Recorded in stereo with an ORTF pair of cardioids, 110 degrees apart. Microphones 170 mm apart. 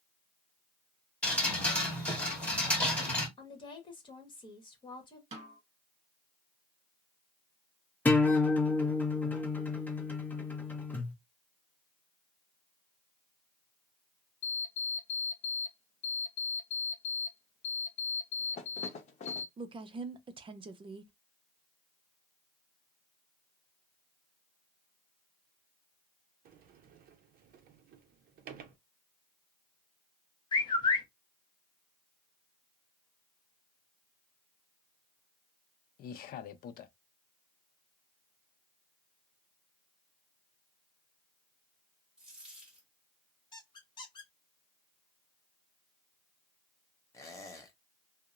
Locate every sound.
1.2 s dripping: 5° left, 1.8 m
3.4 s a woman speaking: 25° left, 1.2 m
5.3 s a snare drum: 35° right, 1.6 m
8.1 s a guitar: 10° left, 0.8 m
14.4 s an alarm clock: 40° left, 0.8 m
19.6 s a woman speaking: 30° right, 0.5 m
26.4 s a sliding door: 60° right, 0.5 m
30.5 s a bird: 30° left, 0.6 m
36.0 s a man speaking: 60° left, 0.6 m
42.2 s a dropped coin: 5° right, 1.6 m
43.5 s a squeak: 25° left, 0.9 m
47.1 s a squeak: 15° left, 0.8 m